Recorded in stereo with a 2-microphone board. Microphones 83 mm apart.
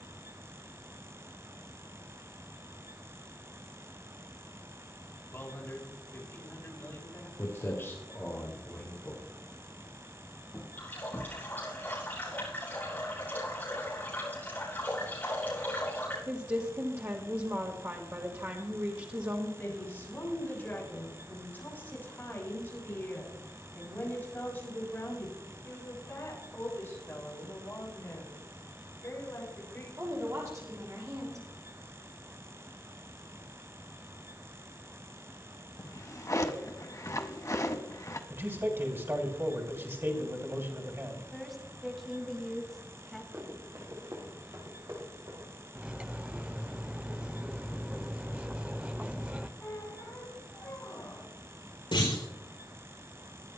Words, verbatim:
Footsteps on rainfall. His discontent was modified by the time he reached his own. Then he swung the dragon and tossed it high into the air. And when it fell to the ground, it, it was a fat, oldish fellow with a long nose, very like the Greek. Only the watch ticket in her hand. The two spectators started forward, but she stayed them with a motion of her hand. First, there came the youth's pet.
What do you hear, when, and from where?
5.3 s a man speaking: 25° left (ahead or behind), 3.5 m
7.4 s footsteps: 30° left (ahead or behind), 3.5 m; by 11.8 s 5° left (ahead or behind), 6.5 m
10.8 s a running tap: 20° left (ahead or behind), 8 m
16.3 s a woman speaking: 40° right (ahead or behind), 1.9 m
19.6 s a woman speaking: 20° left (ahead or behind), 7 m
25.6 s a woman speaking: 25° left (ahead or behind), 7.5 m
30.0 s a woman speaking: 40° right (ahead or behind), 8 m
35.8 s a drawer: 40° left (ahead or behind), 1.0 m
38.3 s a man speaking: 30° right (ahead or behind), 2.5 m
41.3 s a woman speaking: 5° right (ahead or behind), 2 m
43.3 s running footsteps: 40° right (ahead or behind), 4 m; by 45.5 s 50° right (ahead or behind), 6 m
45.8 s cutlery clinking: 15° right (ahead or behind), 0.5 m
49.6 s a squeak: 30° left (ahead or behind), 6.5 m
51.9 s a clunk: 80° left, 6 m